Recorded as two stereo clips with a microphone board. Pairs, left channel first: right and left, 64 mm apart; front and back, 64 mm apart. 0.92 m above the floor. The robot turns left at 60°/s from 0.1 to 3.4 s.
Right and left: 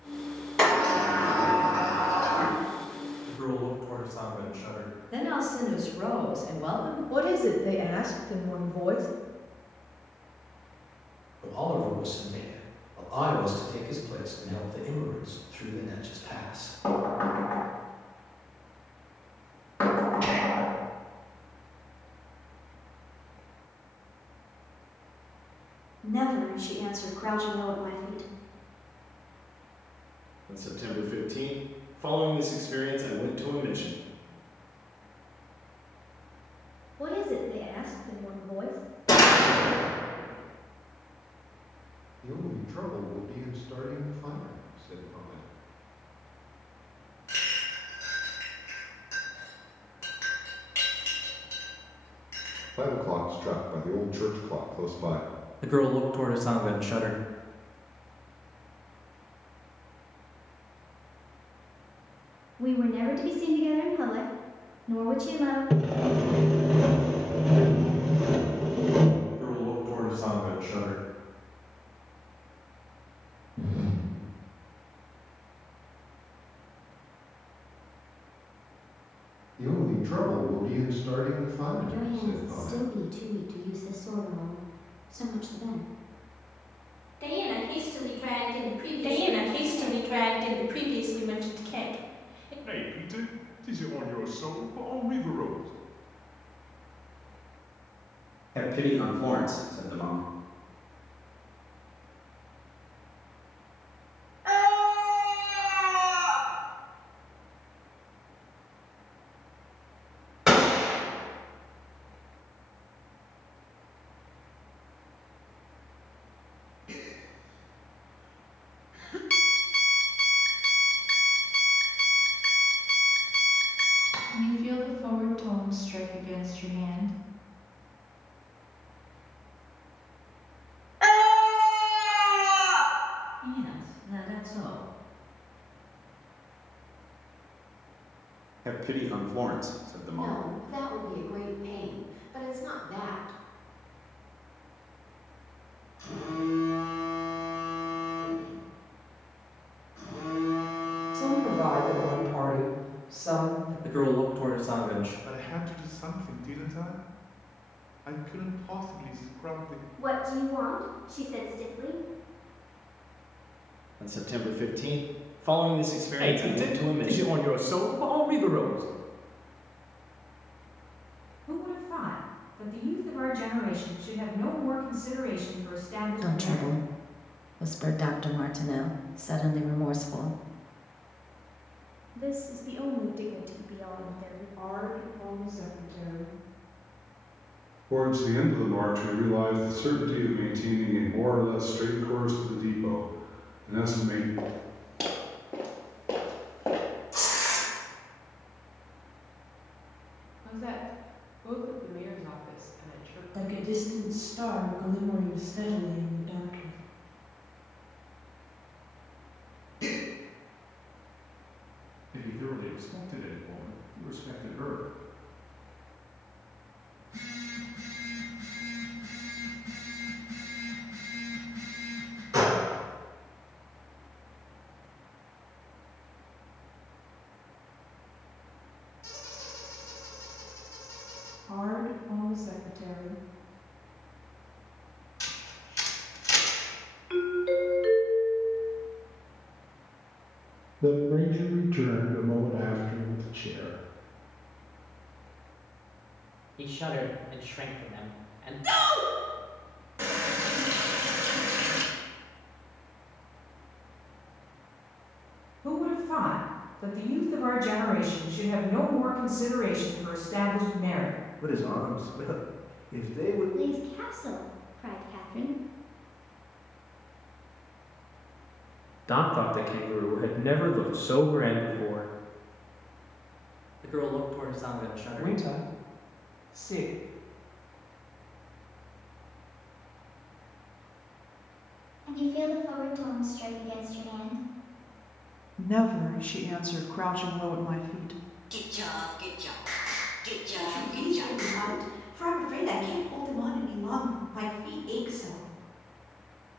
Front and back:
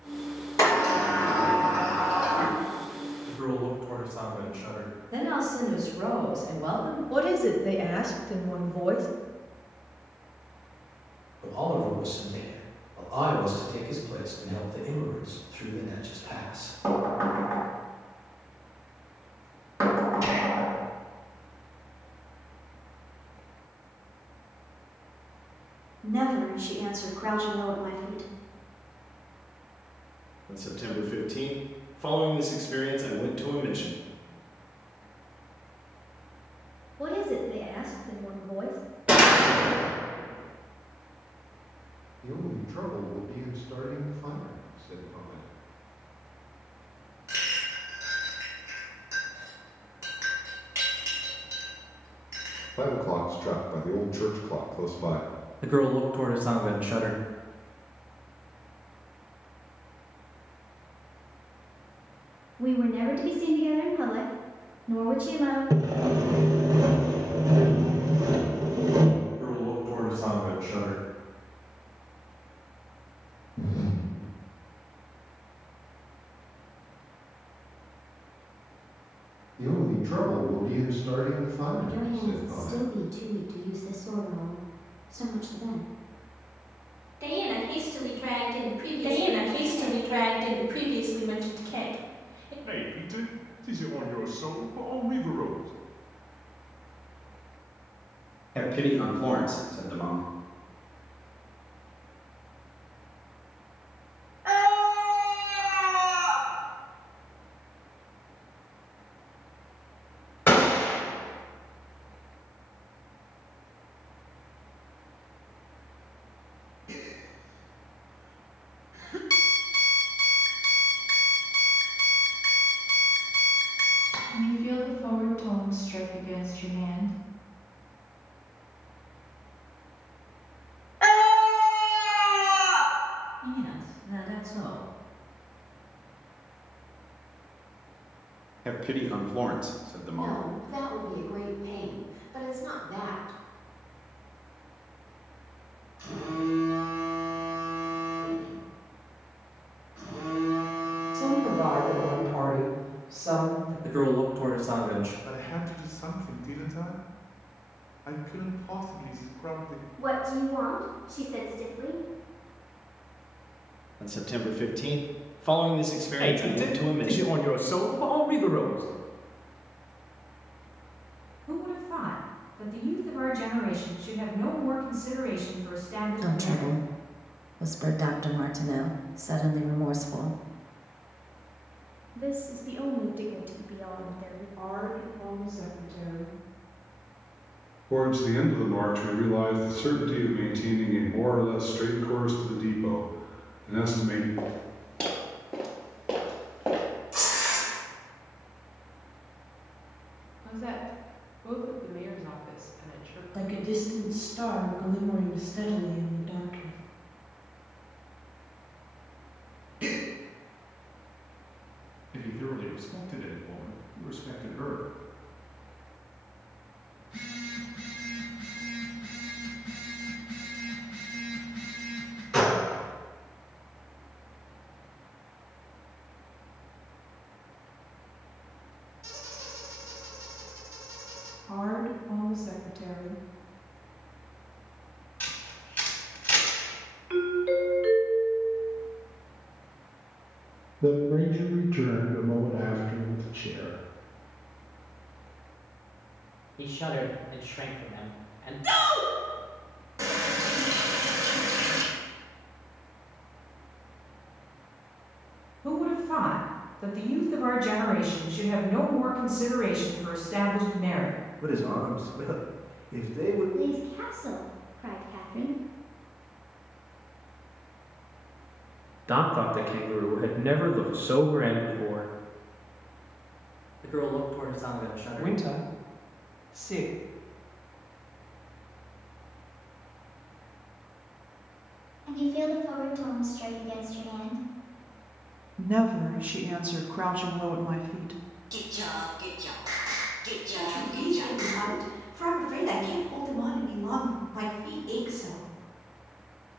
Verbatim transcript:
The girl looked toward Samba and shuddered. Then Alcinous rose and welcomed. "What is it?" they asked in one voice. But Oliver was sent ahead, while I was to take his place and help the immigrants through the Natchez Pass. "Never," she answered, crouching low at my feet. On September fifteenth, following this experience, I went to a mission. "What is it?" they asked in one voice. "The only trouble will be in starting the fire," said Papa. Five o'clock struck by the old church clock close by. The girl looked toward Samba and shuddered. We were never to be seen together in public, nor would she allow... The girl looked toward Samba and shuddered. "The only trouble will be in starting the fire," Your hands said Papa. Still be too weak to use this sword alone. So much the better. Diana hastily dragged in the previously Diana hastily dragged in the previously mentioned keg. "Nay, Peter, is it on your soul? Put on Rivarol." "Have pity on Florence," said the monk. Can you feel the forward tone strike against your hand? Yes, that, that's so. "Have pity on Florence," said the monk. No, that would be a great pain, but it's not that. Some provide the one party, some... The girl looked toward Samba and... But I had to do something, didn't I? I couldn't possibly scrub the... "What do you want?" she said stiffly. On September fifteenth, following this experience, hey, I went to a mission. "Is it on your soul? Put on Rivarol's." Who would have thought? But the youth of our generation should have no more consideration for established Don't merit. Trouble, whispered Doctor Martineau, suddenly remorseful. This is the only dignity beyond their regard, Home Secretary. Towards the end of the march, we realized the certainty of maintaining a more or less straight course to the depot, and estimate... How's that? Both at the mayor's office and at church. Like a distant star glimmering steadily in the darkness. If he thoroughly respected Eddie Pullman, he respected her. Hard Home Secretary. The Ranger returned a moment after with a chair. He shuddered and shrank from them, and no! Who would have thought that the youth of our generation should have no more consideration for established merit? But his arms, well, if they would... Lee's capsule, cried Catherine. Dot thought the kangaroo had never looked so grand before. The girl looked toward Samba and shuddered. Winter, sick. Can you feel the forward tone strike against your hand? Never, she answered, crouching low at my feet. Good job, good job, good job, good please job. Get me out, for I'm afraid I can't hold him on any longer. My feet ache so.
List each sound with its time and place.
0.6 s a sliding door: 5° right, 1.4 m; by 2.5 s 120° right, 1.4 m
3.3 s a man speaking: 115° right, 1.3 m; by 4.9 s 120° right, 1.3 m
5.1 s a woman speaking: straight behind, 1.3 m
7.1 s a woman speaking: 95° right, 0.9 m
11.4 s a man speaking: 175° right, 1.7 m
16.8 s knocking: 145° right, 1.1 m
20.2 s whispering: 155° right, 1.6 m
26.0 s a woman speaking: 130° right, 1.2 m
30.5 s a man speaking: 85° left, 0.8 m
37.0 s a woman speaking: 110° right, 0.7 m
39.1 s a door slam: 110° right, 1.0 m
42.2 s a man speaking: straight behind, 1.5 m
47.3 s a clink: 135° right, 1.2 m
52.8 s a man speaking: 35° left, 0.6 m
55.6 s a man speaking: 170° left, 0.6 m
62.6 s a woman speaking: 155° left, 0.5 m
65.7 s sawing: straight behind, 0.5 m
69.3 s a man speaking: straight behind, 1.3 m
73.6 s breathing: 20° left, 0.6 m
79.6 s a man speaking: 170° right, 1.6 m
81.8 s a woman speaking: 165° right, 1.5 m
87.2 s a woman speaking: 140° right, 1.7 m
89.0 s a woman speaking: 170° left, 1.5 m
92.6 s a man speaking: 175° right, 1.0 m
98.5 s a man speaking: 70° right, 0.9 m
104.5 s a scream: 135° left, 1.0 m
110.5 s a gunshot: 10° left, 0.8 m
116.9 s a gasp: 160° left, 0.6 m
119.3 s an alarm clock: 25° right, 0.8 m
124.3 s a woman speaking: straight ahead, 1.0 m
131.0 s a scream: 15° left, 0.6 m
133.4 s a man speaking: 150° left, 1.3 m
138.7 s a man speaking: 110° left, 0.6 m
140.1 s a woman speaking: 165° right, 1.9 m
146.0 s a phone buzzing: 130° right, 1.7 m
151.1 s a woman speaking: 175° right, 1.8 m
153.8 s a man speaking: 145° right, 1.1 m
155.2 s a man speaking: 20° right, 0.7 m
160.0 s a woman speaking: straight behind, 1.8 m
164.0 s a man speaking: 70° left, 0.6 m
166.2 s a man speaking: 45° left, 0.5 m
171.5 s a woman speaking: 150° right, 1.4 m
176.2 s a woman speaking: 165° right, 0.5 m
182.2 s a woman speaking: 130° left, 0.7 m
184.6 s a woman speaking: 135° right, 1.4 m
187.9 s a man speaking: 90° left, 0.7 m
194.4 s footsteps: 35° left, 1.0 m; by 196.8 s 120° right, 1.6 m
197.1 s tearing paper: 110° right, 1.1 m
200.4 s a woman speaking: 125° right, 0.9 m
203.3 s a woman speaking: 110° left, 1.2 m
209.8 s a gasp: 115° right, 0.7 m
212.1 s a man speaking: 95° left, 1.4 m
217.0 s a phone buzzing: 105° left, 1.3 m
222.3 s a gunshot: 85° left, 1.2 m
229.0 s a squeak: 140° right, 0.9 m
231.4 s a woman speaking: 90° left, 1.4 m
235.2 s a camera shutter: 60° right, 0.9 m
237.1 s a doorbell: 175° left, 0.7 m
240.8 s a man speaking: 140° left, 0.5 m
246.6 s a man speaking: straight ahead, 0.7 m
248.6 s a shout: 135° left, 1.0 m
250.0 s a running tap: 145° left, 0.6 m
255.6 s a woman speaking: 105° right, 1.0 m
261.4 s a man speaking: 135° right, 0.8 m
263.6 s a woman speaking: straight behind, 0.5 m
269.1 s a man speaking: 130° right, 0.5 m
273.8 s a man speaking: 20° right, 0.8 m
275.2 s a woman speaking: 95° right, 0.9 m
282.1 s a woman speaking: 135° right, 1.8 m
285.6 s a woman speaking: 135° right, 0.5 m
288.5 s singing: 170° left, 0.7 m
290.5 s a woman speaking: 165° right, 1.9 m